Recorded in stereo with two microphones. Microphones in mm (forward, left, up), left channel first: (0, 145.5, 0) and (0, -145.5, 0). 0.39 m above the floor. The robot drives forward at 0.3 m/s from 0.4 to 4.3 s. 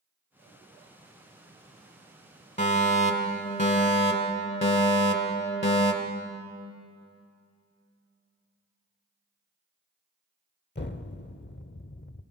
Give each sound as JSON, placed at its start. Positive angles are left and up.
{"t": 2.6, "sound": "a fire alarm", "side_deg": 25, "distance_m": 1.9}
{"t": 10.8, "sound": "an explosion", "side_deg": 40, "distance_m": 0.7}